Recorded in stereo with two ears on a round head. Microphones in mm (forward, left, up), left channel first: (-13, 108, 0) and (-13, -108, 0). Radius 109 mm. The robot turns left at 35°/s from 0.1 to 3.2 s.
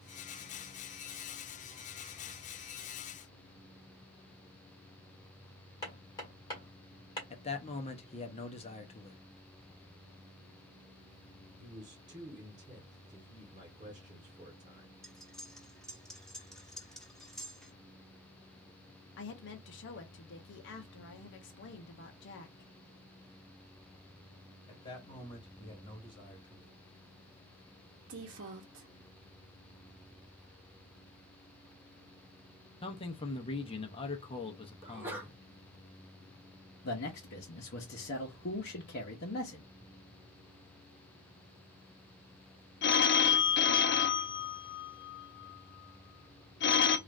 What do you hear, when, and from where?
5.8 s hammering: 15° left (ahead or behind), 1.7 m
7.3 s a man speaking: 25° left (ahead or behind), 0.7 m
11.6 s a man speaking: 30° right (ahead or behind), 1.9 m
15.0 s cutlery clinking: centre (ahead or behind), 0.8 m
19.2 s a woman speaking: 50° left (ahead or behind), 0.7 m
24.7 s a man speaking: 20° left (ahead or behind), 2.0 m
28.1 s a woman speaking: 55° right (ahead or behind), 0.9 m
32.8 s a man speaking: 25° left (ahead or behind), 0.7 m
34.8 s a sneeze: 10° right (ahead or behind), 1.7 m
36.8 s a man speaking: 45° left (ahead or behind), 0.9 m
42.8 s a phone ringing: 45° left (ahead or behind), 0.7 m